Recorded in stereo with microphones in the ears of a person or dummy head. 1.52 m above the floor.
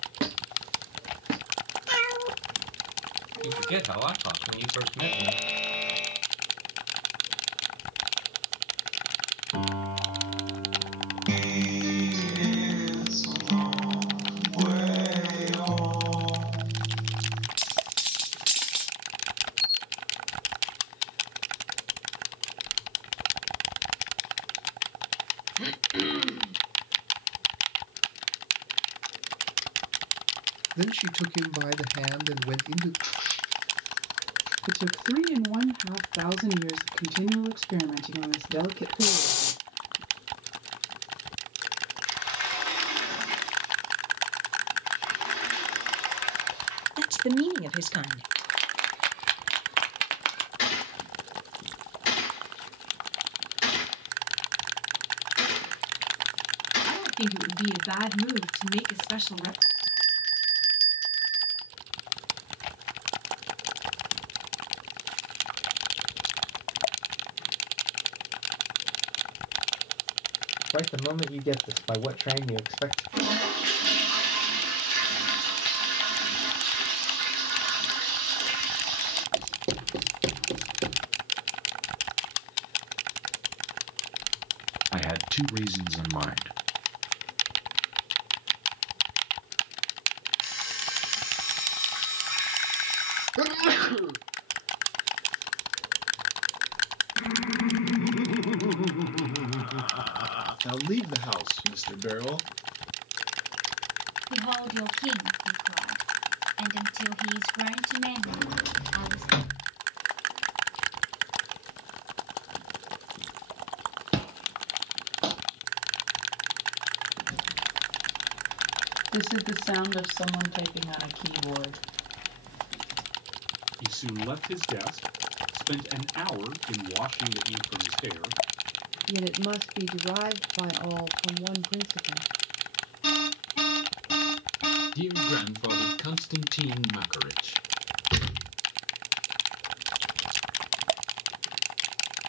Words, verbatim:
You forget how I talked when you first met me. It's a long way home. Then she took him by the hand and went into... It took three and one half thousand years of continual experimenting on this delicate creation. That's the meaning of his kind. I don't think it would be a bad move to make a special rep. Right the moment you get this, by what train you expect? I had two reasons in mind. Now leave the house, Mister Barrel. Behold your king, he cried, and until he is grown to manhood, I will stay. This is the sound of someone typing on a keyboard. He soon left his desk, spent an hour in washing the ink from his hair. Yet it must be derived by all from one principle. Dear Grandfather Konstantin Makarich.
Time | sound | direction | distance
0.2 | a squeak | 50° right (ahead or behind) | 1.0 m
1.9 | a cat meowing | 15° right (ahead or behind) | 0.9 m
3.4 | a man speaking | 75° right (ahead or behind) | 1.4 m
5.0 | a buzzer | 5° left (ahead or behind) | 1.2 m
9.5 | a piano | 30° right (ahead or behind) | 2.5 m
11.3 | a guitar | 15° right (ahead or behind) | 0.6 m
17.6 | a dropped coin | centre (ahead or behind) | 1.0 m
19.6 | a camera shutter | 45° right (ahead or behind) | 1.0 m
25.6 | throat clearing | centre (ahead or behind) | 0.7 m
30.8 | a man speaking | 45° right (ahead or behind) | 0.6 m
33.0 | a splash | 25° left (ahead or behind) | 1.3 m
34.7 | a woman speaking | 20° right (ahead or behind) | 1.5 m
39.0 | a hiss | 85° left | 0.7 m
42.0 | a sliding door | 10° right (ahead or behind) | 1.2 m
47.0 | a woman speaking | 25° right (ahead or behind) | 0.5 m
48.4 | a clap | 40° right (ahead or behind) | 0.5 m
50.6 | a gunshot | 35° left (ahead or behind) | 1.4 m
56.9 | a woman speaking | 5° left (ahead or behind) | 2.5 m
59.6 | a bell | 80° right | 0.7 m
70.7 | a man speaking | 20° left (ahead or behind) | 0.5 m
73.1 | a toilet flushing | 45° right (ahead or behind) | 2.5 m
79.3 | writing | 40° right (ahead or behind) | 2.0 m
84.9 | a man speaking | 10° right (ahead or behind) | 0.6 m
90.4 | an alarm clock | 10° right (ahead or behind) | 0.8 m
93.4 | a sneeze | 80° right | 0.8 m
97.2 | laughter | 60° left (ahead or behind) | 0.6 m
100.6 | a man speaking | 10° left (ahead or behind) | 0.8 m
104.3 | a woman speaking | 45° right (ahead or behind) | 2.5 m
108.2 | a sliding door | 40° left (ahead or behind) | 0.9 m
114.1 | an explosion | 25° right (ahead or behind) | 0.9 m
117.3 | typing on a keyboard | 15° left (ahead or behind) | 1.9 m
123.8 | a man speaking | 20° right (ahead or behind) | 1.9 m
129.1 | a woman speaking | 40° right (ahead or behind) | 0.5 m
133.0 | an alarm | 30° left (ahead or behind) | 1.5 m
134.9 | a man speaking | 75° left (ahead or behind) | 1.1 m
138.1 | a thud | 5° left (ahead or behind) | 2.5 m